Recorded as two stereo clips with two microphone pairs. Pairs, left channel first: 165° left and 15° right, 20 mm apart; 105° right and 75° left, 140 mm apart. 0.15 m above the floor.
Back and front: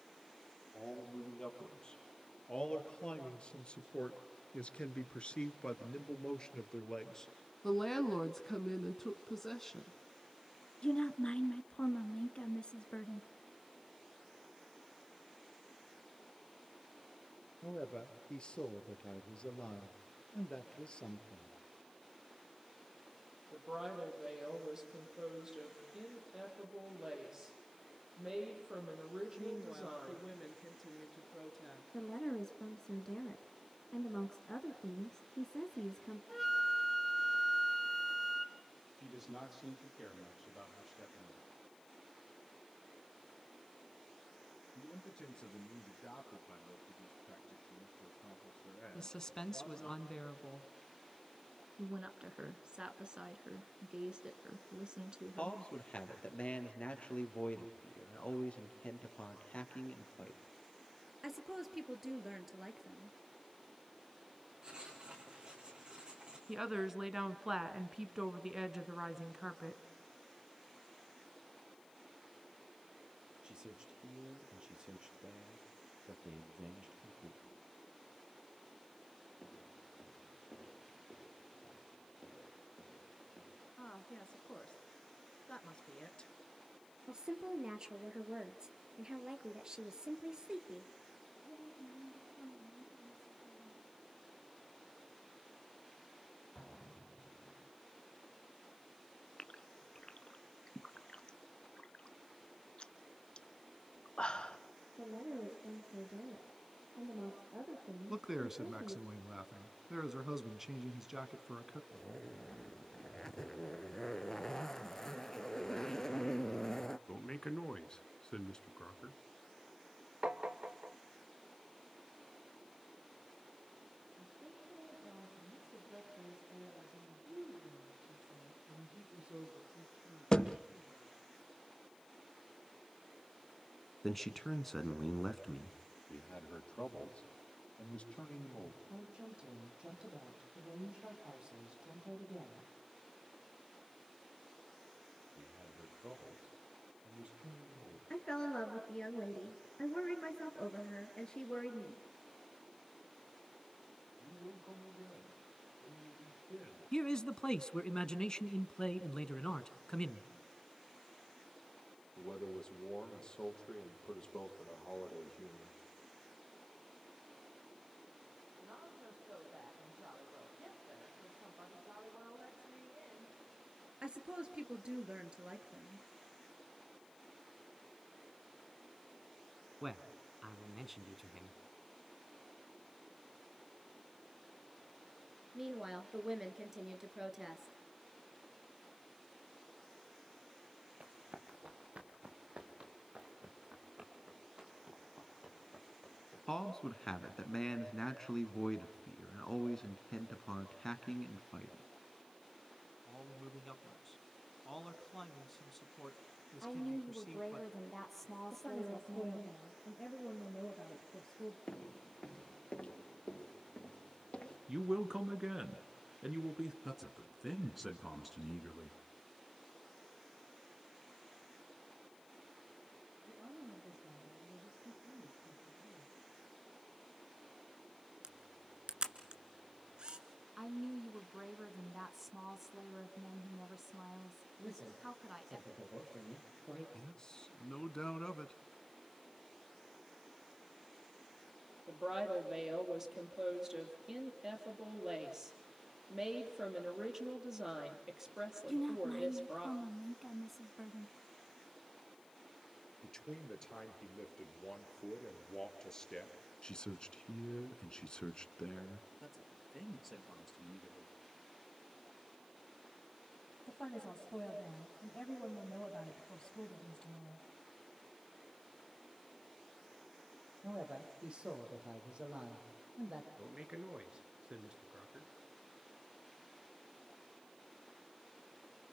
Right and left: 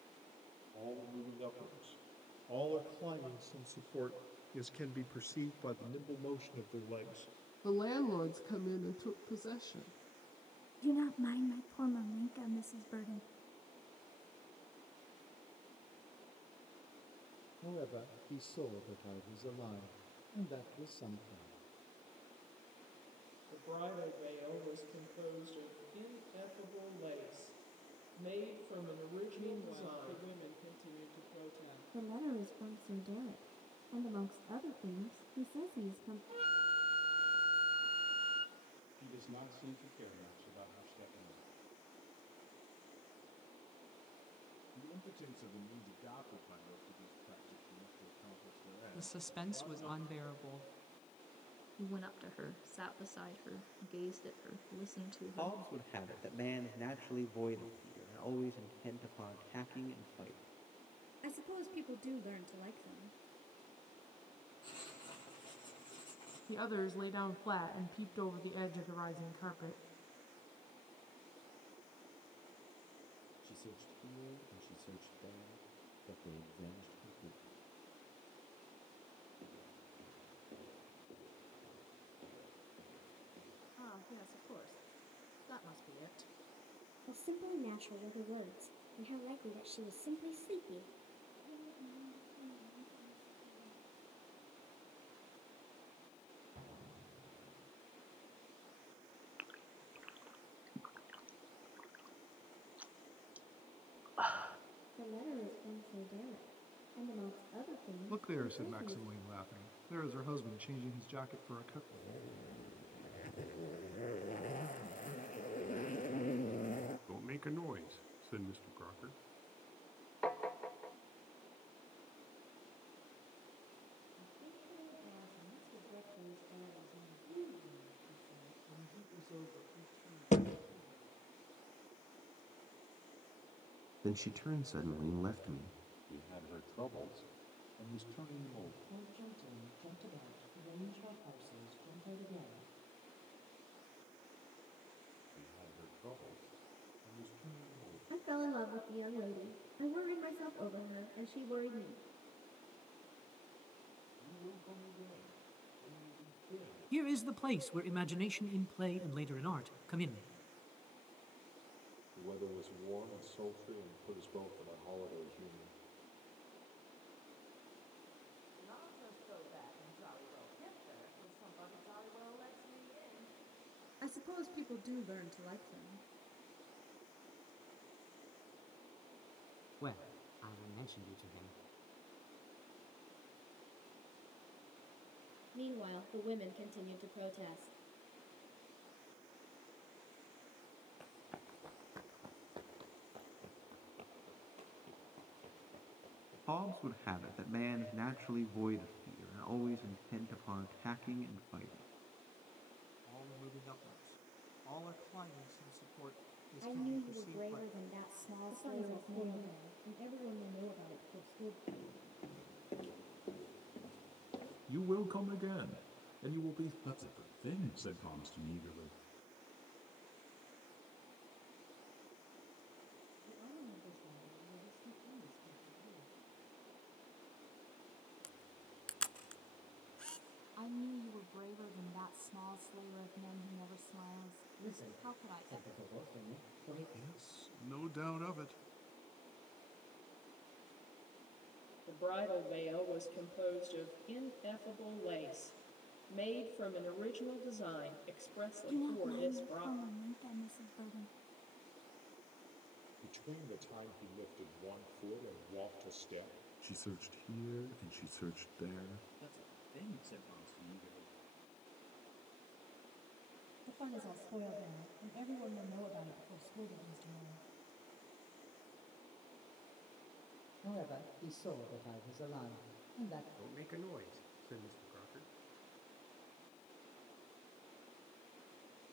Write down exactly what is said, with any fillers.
all moving upwards. All are climbing some support, as can be perceived by the nimble motion of their legs. The landlords come in and took possession. Do not mind my poor Malenka, Missus Burden. However, he saw that I was alive, and that was something. The bridal veil was composed of ineffable lace, made from an original design. The women continued to protest. The letter is from Sir Derek, and amongst other things, he says he has come. He does not seem to care much about her stepmother. The impotence of the means adopted by most of these practitioners to accomplish their ends. The suspense was unbearable. He went up to her, sat beside her, gazed at her, listened to her. Hobbes would have it that man is naturally void of fear and always intent upon attacking and fighting. I suppose people do learn to like them. The others lay down flat and peeped over the edge of the rising carpet. She searched here and she searched there, but they had vanished completely. Ah, yes, of course. That must be it. How simple and natural were her words, and how likely that she was simply sleepy. The letter is from Sir Derek, and amongst other things... Look there, said Maximilian, laughing. There is her husband changing his jacket for a coat. Don't make a noise, said Mister Crocker. Then she turned suddenly and left me. She had her troubles and was turning them over. Old Trenton jumped about, arranged our parcels, jumped out again. She had her troubles and was turning them over. I fell in love with the young lady. I worried myself over her, and she worried me. You will come away. Here is the place where imagination in play and later in art come in. The weather was warm and sultry and put us well for the holiday humor. Not just go back and jolly well get there when somebody jolly well lets me in. I suppose people do learn to like them. Well, I will mention you to him. Meanwhile, the women continued to protest. Hobbes would have it that man is naturally void of fear and always intent upon attacking and fighting. All are moving upwards. All are climbing some support. As I knew you were greater than that small slave of full now, and everyone will know about it for school. You will come again, and you will be... That's a good thing, said Palmerston eagerly. I knew you were braver than that small slayer of men who never smiles. Listen, how could I ever... Yes, no doubt of it. The bridal veil was composed of ineffable lace, made from an original design expressly for this bride. Missus Burden. Between the time he lifted one foot and walked a step, she searched here and she searched there. That's a thing, said Palmerston eagerly. The fun is all spoiled now, and everyone will know about it before school begins tomorrow. However, he saw that I was alive, and that... Don't make a noise, said Mister Crocker.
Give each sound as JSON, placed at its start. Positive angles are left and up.
{"t": 0.7, "sound": "a man speaking", "azimuth_deg": 110, "distance_m": 5.5}
{"t": 7.6, "sound": "a woman speaking", "azimuth_deg": -125, "distance_m": 1.2}
{"t": 10.8, "sound": "a woman speaking", "azimuth_deg": -170, "distance_m": 1.6}
{"t": 17.6, "sound": "a man speaking", "azimuth_deg": -155, "distance_m": 2.5}
{"t": 23.5, "sound": "a woman speaking", "azimuth_deg": 50, "distance_m": 6.5}
{"t": 29.4, "sound": "a woman speaking", "azimuth_deg": -115, "distance_m": 2.5}
{"t": 31.9, "sound": "a woman speaking", "azimuth_deg": 110, "distance_m": 1.5}
{"t": 36.3, "sound": "a flute", "azimuth_deg": 85, "distance_m": 0.8}
{"t": 39.0, "sound": "a man speaking", "azimuth_deg": 70, "distance_m": 6.0}
{"t": 44.8, "sound": "a man speaking", "azimuth_deg": -140, "distance_m": 3.0}
{"t": 48.9, "sound": "a woman speaking", "azimuth_deg": 165, "distance_m": 1.5}
{"t": 51.8, "sound": "a woman speaking", "azimuth_deg": -5, "distance_m": 1.6}
{"t": 55.4, "sound": "a man speaking", "azimuth_deg": 180, "distance_m": 3.5}
{"t": 61.2, "sound": "a woman speaking", "azimuth_deg": 65, "distance_m": 2.5}
{"t": 64.6, "sound": "writing", "azimuth_deg": -50, "distance_m": 5.0}
{"t": 66.5, "sound": "a woman speaking", "azimuth_deg": -65, "distance_m": 1.8}
{"t": 73.4, "sound": "a man speaking", "azimuth_deg": -50, "distance_m": 3.5}
{"t": 79.4, "sound": "footsteps", "azimuth_deg": 70, "distance_m": 7.5}
{"t": 83.8, "sound": "a woman speaking", "azimuth_deg": -160, "distance_m": 2.5}
{"t": 87.1, "sound": "a woman speaking", "azimuth_deg": 40, "distance_m": 2.0}
{"t": 91.5, "sound": "a woman speaking", "azimuth_deg": 80, "distance_m": 8.0}
{"t": 96.5, "sound": "an explosion", "azimuth_deg": 75, "distance_m": 4.5}
{"t": 99.4, "sound": "a gasp", "azimuth_deg": 150, "distance_m": 1.2}
{"t": 105.0, "sound": "a woman speaking", "azimuth_deg": -15, "distance_m": 4.0}
{"t": 108.1, "sound": "a man speaking", "azimuth_deg": 20, "distance_m": 1.2}
{"t": 111.9, "sound": "a zipper", "azimuth_deg": -120, "distance_m": 0.7}
{"t": 117.1, "sound": "a man speaking", "azimuth_deg": 140, "distance_m": 1.3}
{"t": 120.2, "sound": "tapping", "azimuth_deg": -20, "distance_m": 1.0}
{"t": 124.2, "sound": "a woman speaking", "azimuth_deg": 40, "distance_m": 6.5}
{"t": 128.7, "sound": "a woman speaking", "azimuth_deg": 10, "distance_m": 5.5}
{"t": 130.3, "sound": "a thud", "azimuth_deg": -140, "distance_m": 1.4}
{"t": 134.0, "sound": "a man speaking", "azimuth_deg": 90, "distance_m": 1.2}
{"t": 136.1, "sound": "a man speaking", "azimuth_deg": -165, "distance_m": 5.0}
{"t": 138.9, "sound": "a woman speaking", "azimuth_deg": 30, "distance_m": 7.5}
{"t": 145.3, "sound": "a man speaking", "azimuth_deg": 0, "distance_m": 5.0}
{"t": 148.1, "sound": "a woman speaking", "azimuth_deg": 120, "distance_m": 2.5}
{"t": 154.2, "sound": "a man speaking", "azimuth_deg": 30, "distance_m": 7.5}
{"t": 156.9, "sound": "a man speaking", "azimuth_deg": 160, "distance_m": 1.2}
{"t": 162.2, "sound": "a man speaking", "azimuth_deg": 115, "distance_m": 4.5}
{"t": 168.6, "sound": "a woman speaking", "azimuth_deg": 0, "distance_m": 7.0}
{"t": 174.0, "sound": "a woman speaking", "azimuth_deg": 20, "distance_m": 2.5}
{"t": 179.8, "sound": "a man speaking", "azimuth_deg": -80, "distance_m": 1.1}
{"t": 185.5, "sound": "a woman speaking", "azimuth_deg": 55, "distance_m": 1.9}
{"t": 191.0, "sound": "running footsteps", "azimuth_deg": -15, "distance_m": 2.5}
{"t": 196.5, "sound": "a man speaking", "azimuth_deg": 125, "distance_m": 1.1}
{"t": 203.1, "sound": "a man speaking", "azimuth_deg": -115, "distance_m": 1.6}
{"t": 206.6, "sound": "a woman speaking", "azimuth_deg": 85, "distance_m": 3.5}
{"t": 208.5, "sound": "a woman speaking", "azimuth_deg": 100, "distance_m": 3.0}
{"t": 211.7, "sound": "footsteps", "azimuth_deg": -140, "distance_m": 3.0}
{"t": 214.7, "sound": "a man speaking", "azimuth_deg": 30, "distance_m": 1.8}
{"t": 216.8, "sound": "a man speaking", "azimuth_deg": -90, "distance_m": 2.0}
{"t": 223.3, "sound": "a woman speaking", "azimuth_deg": 40, "distance_m": 4.5}
{"t": 228.2, "sound": "a camera shutter", "azimuth_deg": -20, "distance_m": 1.8}
{"t": 230.6, "sound": "a woman speaking", "azimuth_deg": 60, "distance_m": 1.4}
{"t": 234.6, "sound": "a man speaking", "azimuth_deg": 65, "distance_m": 4.5}
{"t": 236.9, "sound": "a man speaking", "azimuth_deg": 155, "distance_m": 1.2}
{"t": 241.9, "sound": "a woman speaking", "azimuth_deg": -75, "distance_m": 4.5}
{"t": 248.7, "sound": "a woman speaking", "azimuth_deg": -95, "distance_m": 1.1}
{"t": 253.0, "sound": "a man speaking", "azimuth_deg": 105, "distance_m": 3.0}
{"t": 256.6, "sound": "a man speaking", "azimuth_deg": -170, "distance_m": 1.7}
{"t": 259.2, "sound": "a man speaking", "azimuth_deg": -100, "distance_m": 3.5}
{"t": 263.7, "sound": "a woman speaking", "azimuth_deg": 115, "distance_m": 5.5}
{"t": 270.6, "sound": "a man speaking", "azimuth_deg": -40, "distance_m": 5.0}
{"t": 273.4, "sound": "a man speaking", "azimuth_deg": 15, "distance_m": 2.5}